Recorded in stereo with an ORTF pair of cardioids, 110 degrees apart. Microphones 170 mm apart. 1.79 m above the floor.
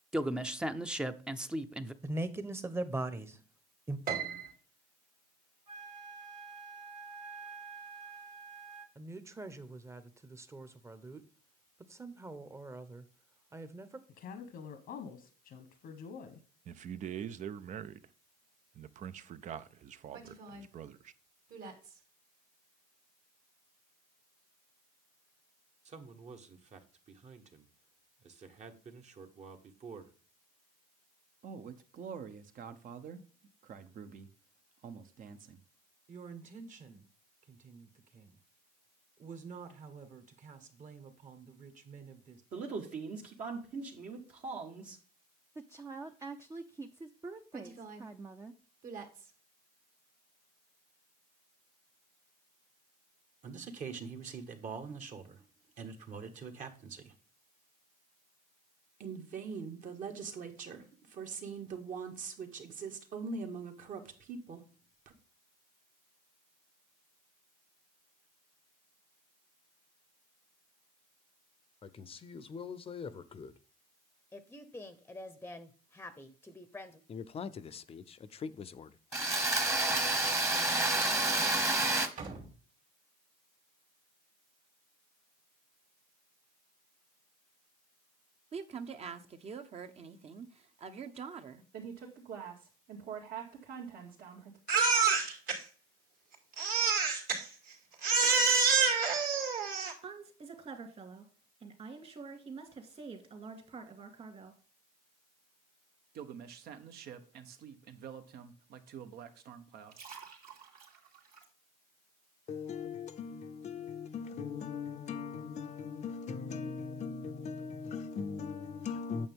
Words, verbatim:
Gilgamesh sat in the ship and sleep in the nakedness of their bodies. Imp- A new treasure was added to the stores of our loot, but somehow or other, I have never... The caterpillar almost jumped for joy. In a few days, they were married, and the prince forgot his father and his brothers. Bullets. Someone was, in fact, behind him, as there had been a short while before. Oh, it's glorious, Godfather, cried Ruby, almost dancing. Your intention, continued the king, was not, however, to cast blame upon the rich men of this... The little fiends keep on pinching me with tongs. The child actually keeps his birthday, cried Mother. Bullets. On this occasion, he received a ball in the shoulder and was promoted to a captaincy. In vain, the legislature, foreseeing the wants which exist only among a corrupt people, I can see as well as I ever could. If you think it has been happy to be friends with... In reply to this speech, a treat was ordered. We've come to ask if you have heard anything of your daughter. Then he took the glass and poured half the contents down her throat. Hans is a clever fellow, and I am sure he must have saved a large part of our cargo. Gilgamesh sat in the ship, and sleep enveloped him like to a black storm cloud.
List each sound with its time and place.
0.1 s a man speaking: 5° right, 0.7 m
2.0 s a man speaking: 15° right, 1.0 m
4.1 s a piano: 60° right, 2.5 m
5.7 s a flute: 55° right, 2.5 m
8.9 s a woman speaking: 15° right, 0.9 m
14.1 s a woman speaking: 70° left, 1.1 m
16.6 s a man speaking: 45° right, 0.6 m
20.1 s a woman speaking: 60° right, 3 m
25.9 s a man speaking: 45° right, 1.3 m
31.4 s a man speaking: 55° right, 1.0 m
36.1 s a woman speaking: 50° right, 1.7 m
42.5 s a man speaking: 55° right, 1.5 m
45.5 s a woman speaking: 20° right, 0.6 m
47.5 s a woman speaking: 55° right, 2.0 m
53.4 s a man speaking: 50° right, 1.6 m
59.0 s a woman speaking: 55° right, 1.8 m
71.8 s a man speaking: 35° left, 0.7 m
74.3 s a woman speaking: 10° left, 0.8 m
77.1 s a man speaking: 35° left, 0.6 m
79.1 s sawing: 15° right, 1.2 m
82.2 s a door slam: 50° right, 2.5 m
88.5 s a woman speaking: 40° right, 1.0 m
91.7 s a woman speaking: 65° right, 2 m
94.7 s a baby crying: 60° right, 2.5 m
100.0 s a woman speaking: 40° right, 2.5 m
106.2 s a man speaking: 70° right, 1.2 m
109.9 s a splash: 65° right, 2.5 m
112.5 s a guitar: 45° left, 0.7 m